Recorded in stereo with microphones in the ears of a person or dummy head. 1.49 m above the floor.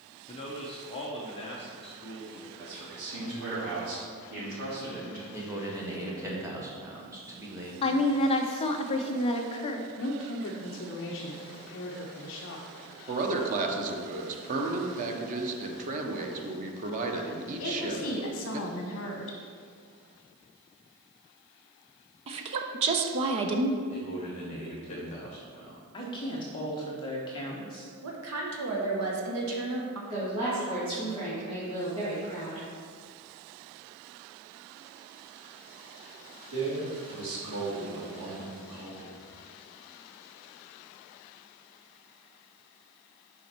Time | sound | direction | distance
0.3 | a man speaking | 30° left (ahead or behind) | 0.7 m
2.6 | a man speaking | 80° right | 3 m
5.3 | a man speaking | 15° right (ahead or behind) | 1.3 m
7.8 | a woman speaking | 30° left (ahead or behind) | 0.7 m
10.0 | a woman speaking | 60° left (ahead or behind) | 0.7 m
13.1 | a man speaking | 45° right (ahead or behind) | 1.1 m
17.6 | a woman speaking | 70° left (ahead or behind) | 1.2 m
22.3 | a woman speaking | 30° right (ahead or behind) | 0.6 m
23.9 | a man speaking | 35° left (ahead or behind) | 2 m
25.9 | a woman speaking | 25° left (ahead or behind) | 1.4 m
28.0 | a woman speaking | 80° right | 1.1 m
30.1 | a woman speaking | 25° right (ahead or behind) | 2.5 m
36.5 | a man speaking | 85° right | 3 m